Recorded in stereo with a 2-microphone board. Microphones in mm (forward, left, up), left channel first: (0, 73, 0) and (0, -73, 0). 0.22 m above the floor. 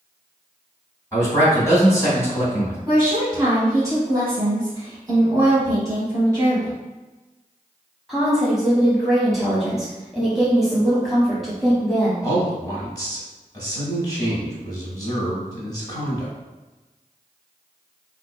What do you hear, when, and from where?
1.1 s a man speaking: 20° left (ahead or behind), 1.9 m
2.9 s a woman speaking: 25° right (ahead or behind), 1.7 m
8.1 s a woman speaking: centre (ahead or behind), 1.2 m
12.2 s a man speaking: 25° left (ahead or behind), 1.4 m